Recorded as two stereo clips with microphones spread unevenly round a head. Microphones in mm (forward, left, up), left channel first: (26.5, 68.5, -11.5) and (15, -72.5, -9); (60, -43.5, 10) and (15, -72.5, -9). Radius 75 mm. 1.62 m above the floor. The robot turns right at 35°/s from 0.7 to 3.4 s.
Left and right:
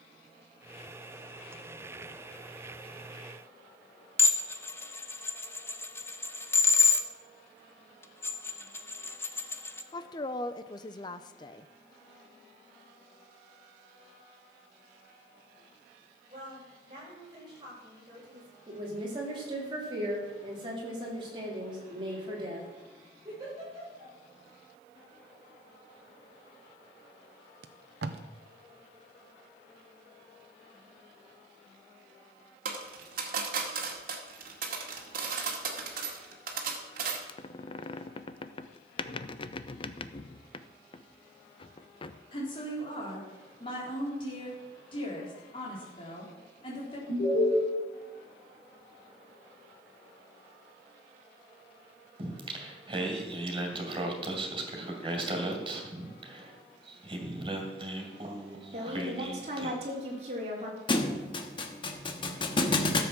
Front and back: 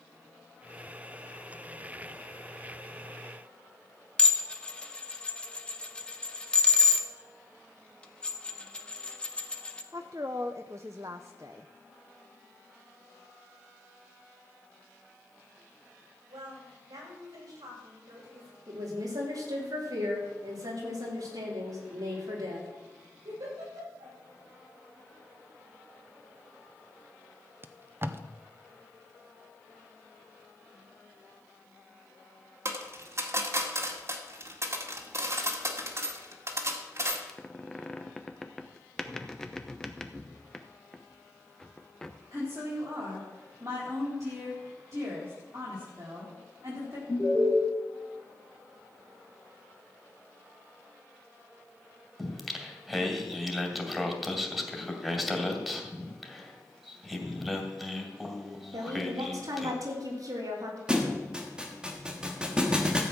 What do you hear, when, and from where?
4.2 s dishes clattering: 20° left, 1.0 m
9.9 s a woman speaking: 145° left, 0.7 m
16.3 s a woman speaking: 160° right, 6.5 m
18.7 s a woman speaking: 155° right, 3.5 m
23.2 s a giggle: 165° right, 7.5 m
27.6 s tape being pulled: 95° right, 0.9 m
32.6 s a dropped coin: 110° right, 2 m
37.3 s a squeak: 70° left, 0.6 m
42.3 s a woman speaking: 145° left, 4 m
47.1 s an alarm: 120° left, 4.5 m
52.2 s singing: 45° right, 2.5 m
58.7 s a woman speaking: 145° right, 3.5 m
60.9 s a thud: 115° left, 1.2 m